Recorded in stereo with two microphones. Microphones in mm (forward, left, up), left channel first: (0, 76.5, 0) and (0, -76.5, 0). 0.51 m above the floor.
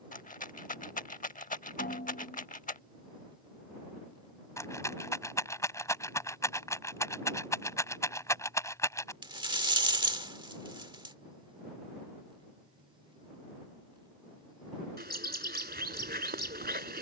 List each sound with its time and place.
0.1 s a rattle: 55° left (ahead or behind)
1.8 s a snare drum: 90° left
4.6 s a rattle: 20° left (ahead or behind)
9.2 s a rattle: 30° right (ahead or behind)
15.0 s a bird: 85° right